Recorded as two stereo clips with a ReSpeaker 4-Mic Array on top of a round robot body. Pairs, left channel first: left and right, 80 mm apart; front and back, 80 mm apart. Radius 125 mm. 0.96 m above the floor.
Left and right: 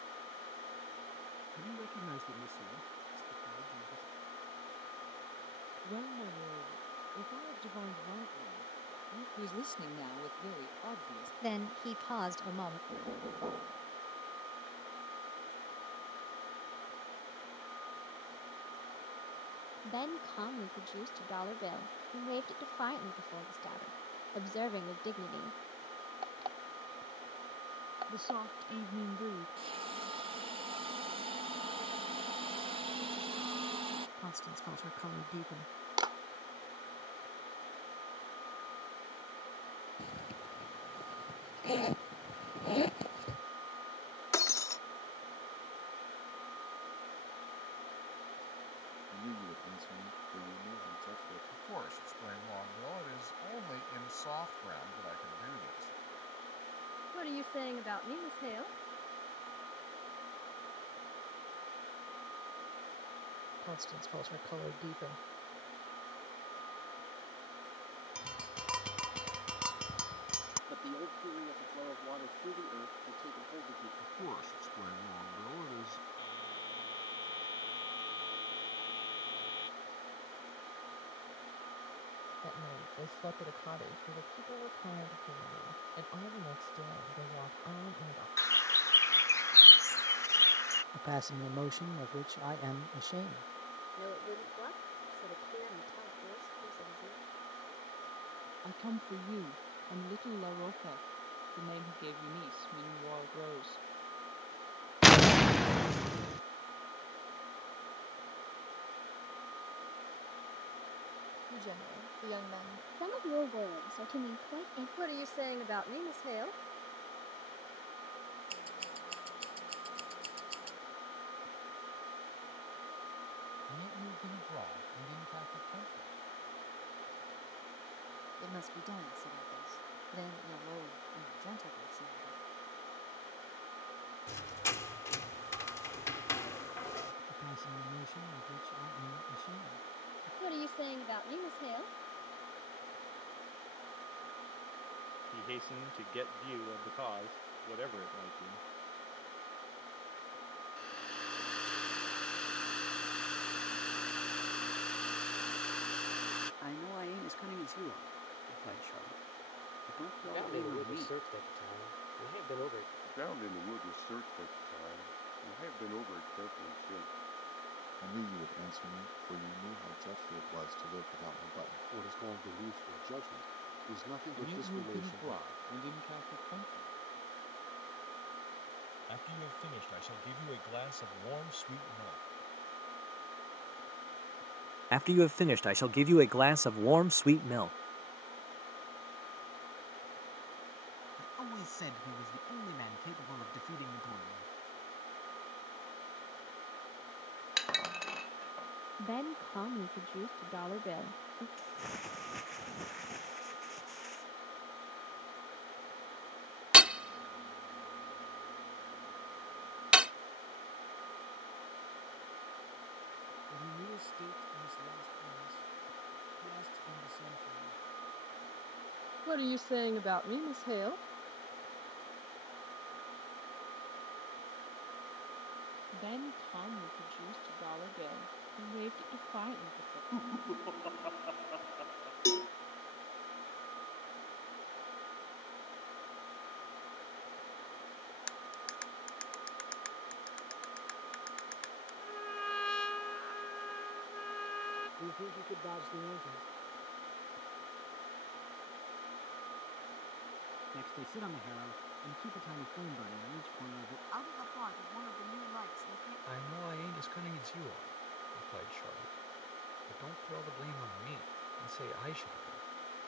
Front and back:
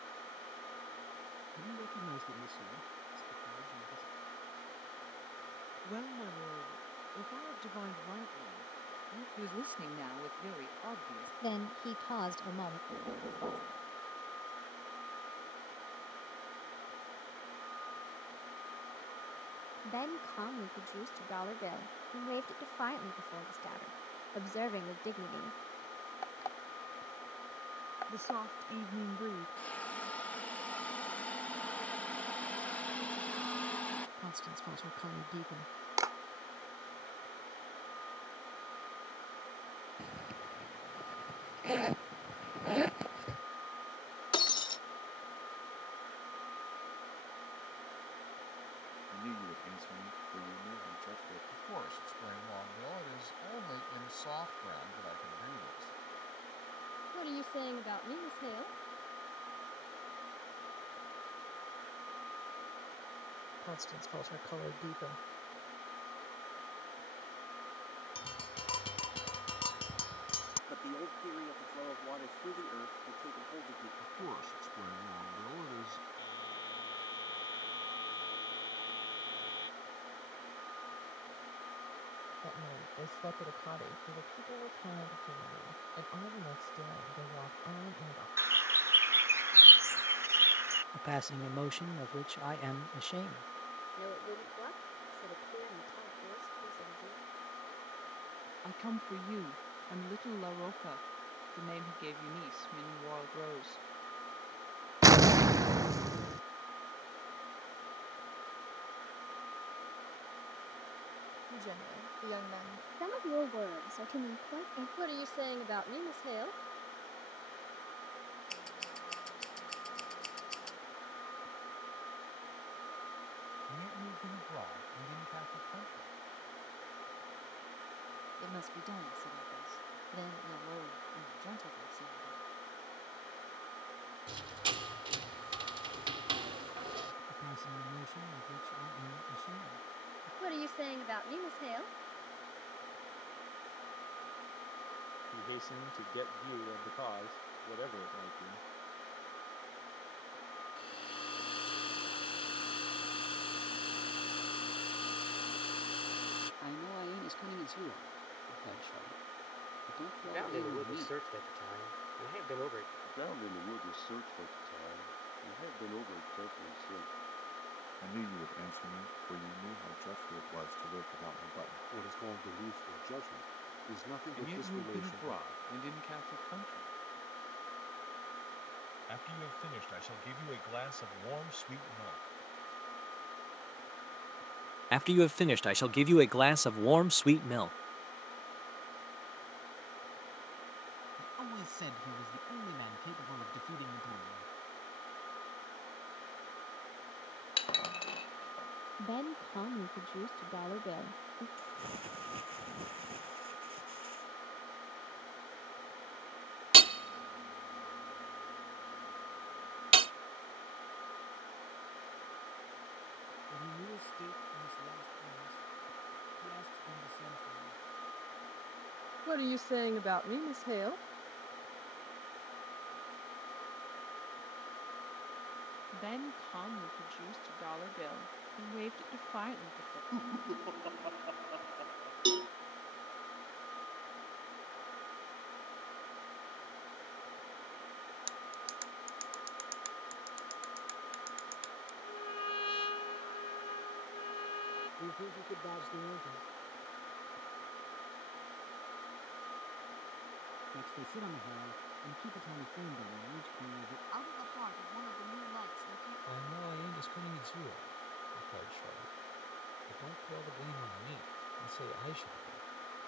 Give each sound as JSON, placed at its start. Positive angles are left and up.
{"t": 1.5, "sound": "a man speaking", "azimuth_deg": -155}
{"t": 5.8, "sound": "a woman speaking", "azimuth_deg": -95}
{"t": 9.4, "sound": "a woman speaking", "azimuth_deg": 105}
{"t": 11.4, "sound": "a woman speaking", "azimuth_deg": 0}
{"t": 12.9, "sound": "knocking", "azimuth_deg": -125}
{"t": 19.8, "sound": "a woman speaking", "azimuth_deg": 55}
{"t": 26.2, "sound": "an alarm clock", "azimuth_deg": -60}
{"t": 28.1, "sound": "a woman speaking", "azimuth_deg": -120}
{"t": 29.6, "sound": "a hiss", "azimuth_deg": -75}
{"t": 34.2, "sound": "a woman speaking", "azimuth_deg": 150}
{"t": 36.0, "sound": "a clap", "azimuth_deg": -130}
{"t": 40.0, "sound": "a zipper", "azimuth_deg": 100}
{"t": 44.3, "sound": "breaking glass", "azimuth_deg": 30}
{"t": 49.1, "sound": "a man speaking", "azimuth_deg": -80}
{"t": 51.5, "sound": "a man speaking", "azimuth_deg": 35}
{"t": 57.1, "sound": "a woman speaking", "azimuth_deg": 15}
{"t": 63.6, "sound": "a woman speaking", "azimuth_deg": -50}
{"t": 68.2, "sound": "tapping", "azimuth_deg": -10}
{"t": 70.7, "sound": "a man speaking", "azimuth_deg": -60}
{"t": 74.0, "sound": "a man speaking", "azimuth_deg": 135}
{"t": 76.2, "sound": "a buzzer", "azimuth_deg": 45}
{"t": 82.4, "sound": "a woman speaking", "azimuth_deg": 45}
{"t": 88.4, "sound": "a bird", "azimuth_deg": 130}
{"t": 90.9, "sound": "a man speaking", "azimuth_deg": -100}
{"t": 94.0, "sound": "a woman speaking", "azimuth_deg": 45}
{"t": 98.6, "sound": "a woman speaking", "azimuth_deg": -100}
{"t": 105.0, "sound": "an explosion", "azimuth_deg": 180}
{"t": 111.5, "sound": "a woman speaking", "azimuth_deg": -130}
{"t": 113.0, "sound": "a woman speaking", "azimuth_deg": -125}
{"t": 115.0, "sound": "a woman speaking", "azimuth_deg": -145}
{"t": 118.5, "sound": "scissors", "azimuth_deg": -85}
{"t": 123.7, "sound": "a man speaking", "azimuth_deg": -125}
{"t": 128.4, "sound": "a woman speaking", "azimuth_deg": -140}
{"t": 134.3, "sound": "a squeak", "azimuth_deg": 150}
{"t": 137.3, "sound": "a man speaking", "azimuth_deg": 130}
{"t": 140.4, "sound": "a woman speaking", "azimuth_deg": 100}
{"t": 145.3, "sound": "a man speaking", "azimuth_deg": -20}
{"t": 150.8, "sound": "a hair dryer", "azimuth_deg": 10}
{"t": 156.6, "sound": "a man speaking", "azimuth_deg": 30}
{"t": 160.2, "sound": "a man speaking", "azimuth_deg": 100}
{"t": 163.1, "sound": "a man speaking", "azimuth_deg": 30}
{"t": 168.0, "sound": "a man speaking", "azimuth_deg": -60}
{"t": 171.9, "sound": "a man speaking", "azimuth_deg": -50}
{"t": 174.4, "sound": "a man speaking", "azimuth_deg": -85}
{"t": 179.1, "sound": "a man speaking", "azimuth_deg": 80}
{"t": 184.9, "sound": "a man speaking", "azimuth_deg": -90}
{"t": 191.2, "sound": "a man speaking", "azimuth_deg": 140}
{"t": 197.6, "sound": "dishes clattering", "azimuth_deg": -5}
{"t": 199.0, "sound": "a woman speaking", "azimuth_deg": 15}
{"t": 201.6, "sound": "crumpling", "azimuth_deg": 180}
{"t": 206.7, "sound": "hammering", "azimuth_deg": -170}
{"t": 213.5, "sound": "a man speaking", "azimuth_deg": -75}
{"t": 219.3, "sound": "a woman speaking", "azimuth_deg": -130}
{"t": 225.9, "sound": "a woman speaking", "azimuth_deg": -95}
{"t": 230.1, "sound": "laughter", "azimuth_deg": 155}
{"t": 232.2, "sound": "a cowbell", "azimuth_deg": 150}
{"t": 238.3, "sound": "cutlery clinking", "azimuth_deg": 165}
{"t": 242.0, "sound": "a trumpet", "azimuth_deg": 10}
{"t": 245.0, "sound": "a man speaking", "azimuth_deg": -10}
{"t": 250.7, "sound": "a man speaking", "azimuth_deg": -170}
{"t": 254.1, "sound": "a woman speaking", "azimuth_deg": -150}
{"t": 256.3, "sound": "a man speaking", "azimuth_deg": 5}